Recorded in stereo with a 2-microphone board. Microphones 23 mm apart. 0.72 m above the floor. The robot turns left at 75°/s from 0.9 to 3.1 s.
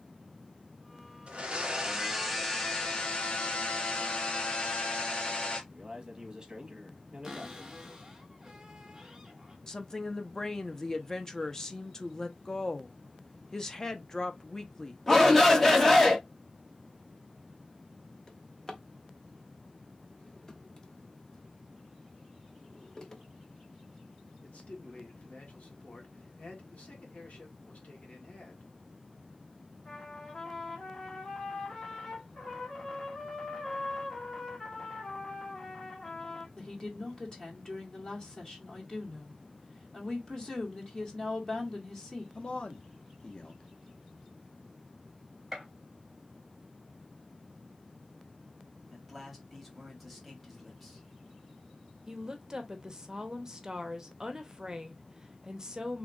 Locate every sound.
1.3 s a blender: 100° right, 1.1 m; by 5.6 s 120° left, 1.1 m
5.7 s a man speaking: 30° right (ahead or behind), 1.1 m
7.2 s a cupboard door: 20° right (ahead or behind), 1.2 m
9.7 s a woman speaking: 20° left (ahead or behind), 0.5 m
15.1 s a shout: 15° left (ahead or behind), 1.1 m
18.3 s a drawer: 25° left (ahead or behind), 0.7 m
24.4 s a man speaking: 60° left (ahead or behind), 1.6 m
29.9 s a trumpet: 25° left (ahead or behind), 1.7 m
36.6 s a woman speaking: 30° left (ahead or behind), 1.9 m
42.4 s a man speaking: 45° left (ahead or behind), 0.8 m
45.5 s a gunshot: 5° right (ahead or behind), 1.6 m
48.9 s a man speaking: centre (ahead or behind), 1.5 m
52.1 s a woman speaking: 30° right (ahead or behind), 0.7 m